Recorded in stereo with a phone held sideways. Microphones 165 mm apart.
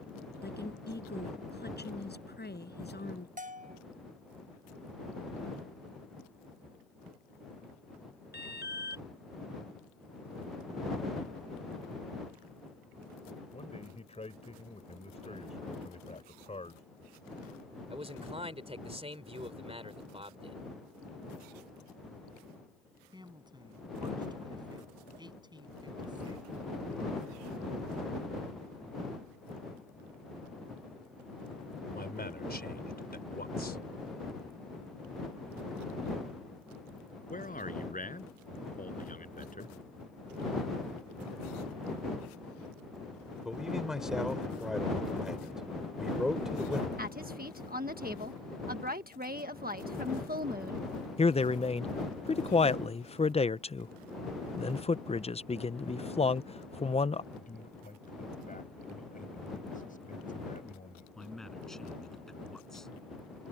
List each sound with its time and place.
0.4 s a woman speaking: 80° left
3.4 s a bell: 50° right (ahead or behind)
8.3 s an alarm: 85° left
13.5 s a man speaking: 40° left (ahead or behind)
17.9 s a man speaking: 35° right (ahead or behind)
23.1 s a woman speaking: 25° right (ahead or behind)
31.9 s a man speaking: 70° left (ahead or behind)
37.3 s a man speaking: 55° left (ahead or behind)
43.5 s a man speaking: 5° right (ahead or behind)
47.0 s a woman speaking: 65° right (ahead or behind)
51.2 s a man speaking: 40° left (ahead or behind)
57.3 s a man speaking: 55° left (ahead or behind)
61.1 s a man speaking: 5° left (ahead or behind)